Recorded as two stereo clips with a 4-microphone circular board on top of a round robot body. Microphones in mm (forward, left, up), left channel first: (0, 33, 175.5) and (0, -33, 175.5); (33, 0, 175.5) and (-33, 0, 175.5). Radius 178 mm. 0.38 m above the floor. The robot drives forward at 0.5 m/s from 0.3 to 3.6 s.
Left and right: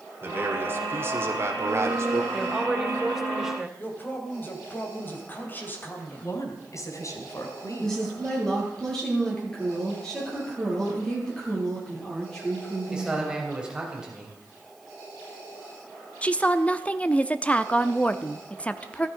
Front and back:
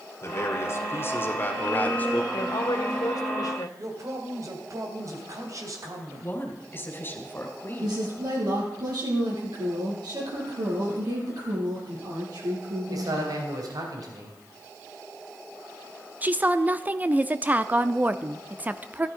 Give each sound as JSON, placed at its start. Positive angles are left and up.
{"t": 0.2, "sound": "a man speaking", "azimuth_deg": -40, "distance_m": 2.5}
{"t": 2.3, "sound": "a woman speaking", "azimuth_deg": -5, "distance_m": 3.5}
{"t": 3.8, "sound": "a man speaking", "azimuth_deg": 145, "distance_m": 3.0}
{"t": 6.2, "sound": "a woman speaking", "azimuth_deg": 55, "distance_m": 3.5}
{"t": 7.8, "sound": "a woman speaking", "azimuth_deg": 170, "distance_m": 8.5}
{"t": 12.9, "sound": "a man speaking", "azimuth_deg": -170, "distance_m": 3.0}
{"t": 16.2, "sound": "a woman speaking", "azimuth_deg": 140, "distance_m": 1.0}